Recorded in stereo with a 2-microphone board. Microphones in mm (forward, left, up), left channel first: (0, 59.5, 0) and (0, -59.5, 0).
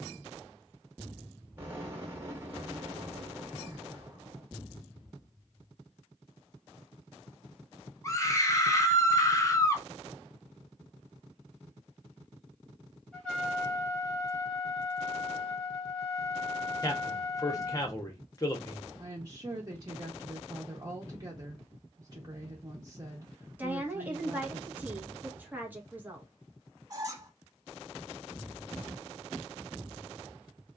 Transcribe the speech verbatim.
Captain, First Cavalry, Philippines. I am sure they take after their father altogether, Mister Gray had once said. Diana is invited to tea with tragic result.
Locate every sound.
1.6 s an explosion: 20° right (ahead or behind), 1.4 m
8.0 s a scream: 25° left (ahead or behind), 0.8 m
13.1 s a trumpet: 10° left (ahead or behind), 1.5 m
16.8 s a man speaking: 30° left (ahead or behind), 0.9 m
19.0 s a woman speaking: 35° right (ahead or behind), 0.7 m
23.6 s a woman speaking: 15° right (ahead or behind), 0.9 m
26.9 s a squeak: 30° right (ahead or behind), 0.8 m